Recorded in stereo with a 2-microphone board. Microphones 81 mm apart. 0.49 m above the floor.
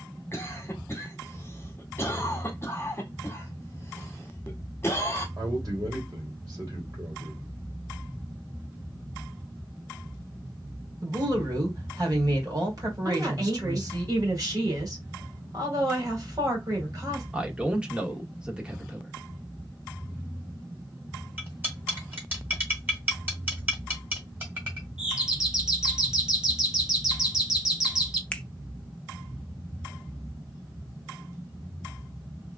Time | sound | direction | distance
0.3 | a cough | 30° left (ahead or behind) | 1.3 m
5.4 | a man speaking | 45° right (ahead or behind) | 2.5 m
11.0 | a woman speaking | 50° right (ahead or behind) | 2 m
13.1 | a woman speaking | 45° right (ahead or behind) | 2.5 m
17.3 | a man speaking | 15° right (ahead or behind) | 0.9 m
21.4 | cutlery clinking | 25° right (ahead or behind) | 1.6 m
25.0 | a doorbell | 10° right (ahead or behind) | 1.3 m
28.3 | a finger snap | 10° left (ahead or behind) | 0.6 m